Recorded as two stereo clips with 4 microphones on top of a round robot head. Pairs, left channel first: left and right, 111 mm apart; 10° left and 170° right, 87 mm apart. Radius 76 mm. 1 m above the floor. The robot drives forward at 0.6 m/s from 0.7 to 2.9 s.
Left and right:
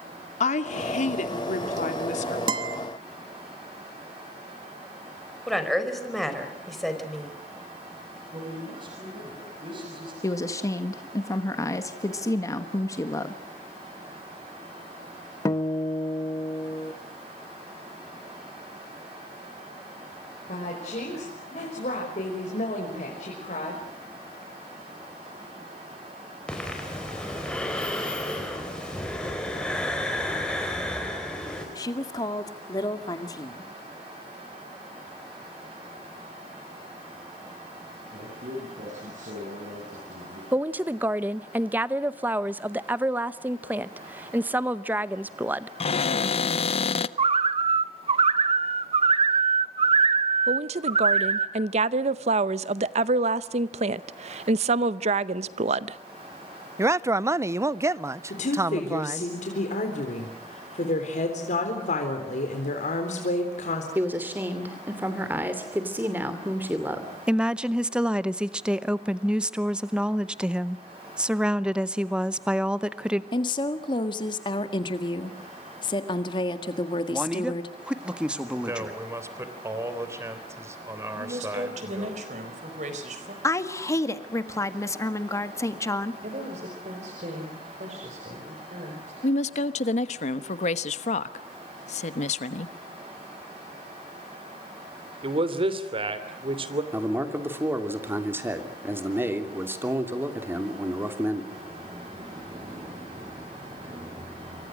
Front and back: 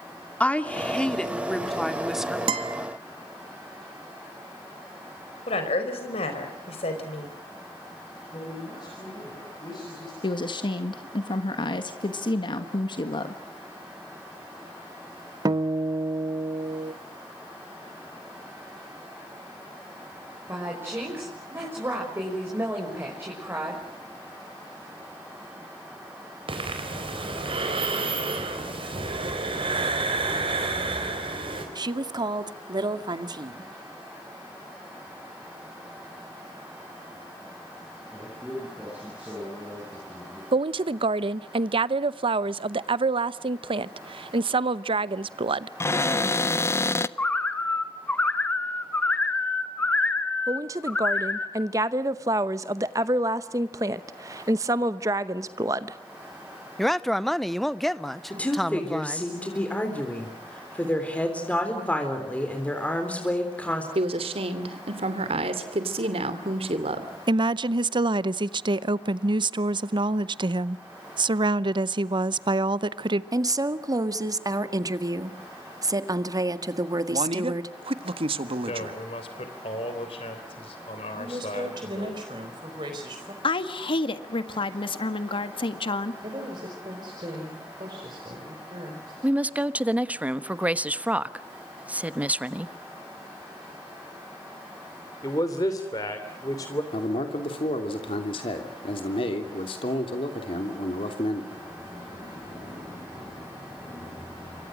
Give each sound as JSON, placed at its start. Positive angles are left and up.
{"t": 0.4, "sound": "a woman speaking", "azimuth_deg": 85, "distance_m": 2.5}
{"t": 2.5, "sound": "a guitar", "azimuth_deg": -140, "distance_m": 1.4}
{"t": 5.5, "sound": "a woman speaking", "azimuth_deg": 0, "distance_m": 5.0}
{"t": 8.3, "sound": "a man speaking", "azimuth_deg": -45, "distance_m": 5.5}
{"t": 10.2, "sound": "a woman speaking", "azimuth_deg": 30, "distance_m": 1.7}
{"t": 15.4, "sound": "a guitar", "azimuth_deg": 155, "distance_m": 1.0}
{"t": 20.5, "sound": "a woman speaking", "azimuth_deg": 125, "distance_m": 6.0}
{"t": 26.5, "sound": "breathing", "azimuth_deg": 175, "distance_m": 4.0}
{"t": 31.8, "sound": "a woman speaking", "azimuth_deg": 155, "distance_m": 1.8}
{"t": 38.1, "sound": "a man speaking", "azimuth_deg": -85, "distance_m": 9.5}
{"t": 40.5, "sound": "a woman speaking", "azimuth_deg": -165, "distance_m": 0.7}
{"t": 45.8, "sound": "a cupboard door", "azimuth_deg": 70, "distance_m": 0.8}
{"t": 47.2, "sound": "a bird", "azimuth_deg": -65, "distance_m": 1.4}
{"t": 50.5, "sound": "a woman speaking", "azimuth_deg": -115, "distance_m": 0.8}
{"t": 56.8, "sound": "a man speaking", "azimuth_deg": -75, "distance_m": 0.7}
{"t": 58.3, "sound": "a woman speaking", "azimuth_deg": 85, "distance_m": 4.0}
{"t": 64.0, "sound": "a woman speaking", "azimuth_deg": -165, "distance_m": 2.5}
{"t": 67.3, "sound": "a woman speaking", "azimuth_deg": -170, "distance_m": 0.8}
{"t": 73.3, "sound": "a woman speaking", "azimuth_deg": 145, "distance_m": 1.7}
{"t": 77.1, "sound": "a man speaking", "azimuth_deg": -170, "distance_m": 1.5}
{"t": 78.6, "sound": "a man speaking", "azimuth_deg": -25, "distance_m": 3.5}
{"t": 81.2, "sound": "a woman speaking", "azimuth_deg": -120, "distance_m": 4.5}
{"t": 83.4, "sound": "a woman speaking", "azimuth_deg": 25, "distance_m": 1.7}
{"t": 86.2, "sound": "a woman speaking", "azimuth_deg": -120, "distance_m": 5.0}
{"t": 89.2, "sound": "a woman speaking", "azimuth_deg": 115, "distance_m": 1.1}
{"t": 95.2, "sound": "a man speaking", "azimuth_deg": -50, "distance_m": 3.0}
{"t": 96.9, "sound": "a man speaking", "azimuth_deg": -20, "distance_m": 3.0}
{"t": 101.5, "sound": "a sliding door", "azimuth_deg": -40, "distance_m": 7.0}